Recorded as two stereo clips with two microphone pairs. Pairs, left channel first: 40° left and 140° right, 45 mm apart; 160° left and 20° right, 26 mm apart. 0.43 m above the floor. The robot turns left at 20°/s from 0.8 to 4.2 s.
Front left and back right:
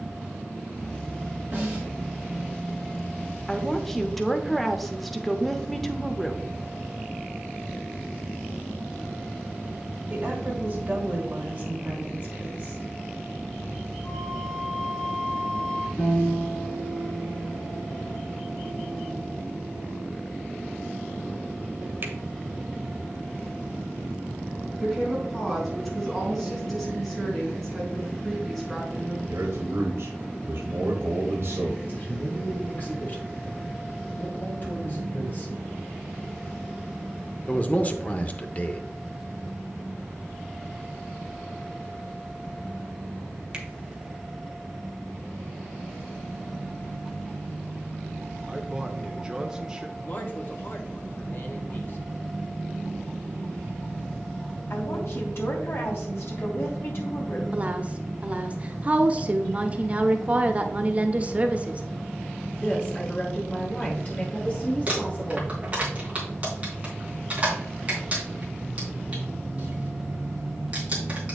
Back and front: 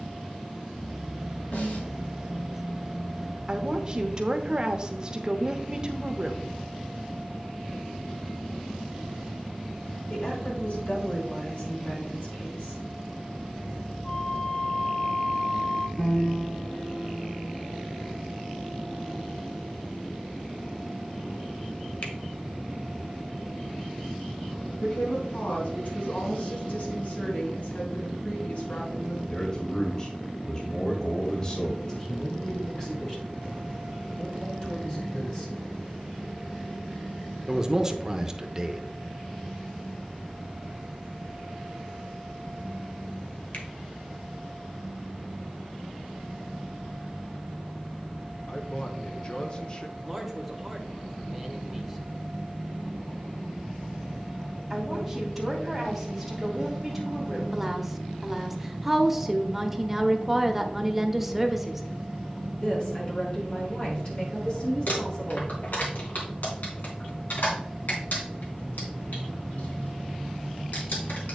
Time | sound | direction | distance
1.5 | a snare drum | 175° left | 3 m
3.5 | a woman speaking | 30° right | 0.9 m
10.1 | a woman speaking | 165° left | 4.5 m
14.0 | a flute | 105° left | 0.7 m
16.0 | a piano | 85° left | 3 m
22.0 | a finger snap | 170° right | 1.3 m
24.8 | a woman speaking | 130° left | 4 m
29.3 | a man speaking | 140° right | 1.8 m
31.8 | a man speaking | 90° left | 4 m
37.5 | a man speaking | 25° left | 0.9 m
43.5 | a finger snap | 155° left | 1.6 m
48.5 | a man speaking | 165° left | 0.8 m
50.0 | a man speaking | 65° left | 1.6 m
54.7 | a woman speaking | 65° left | 3 m
57.5 | a woman speaking | 95° right | 1.0 m
62.6 | a woman speaking | 105° left | 4.5 m
64.9 | crumpling | 160° left | 3.5 m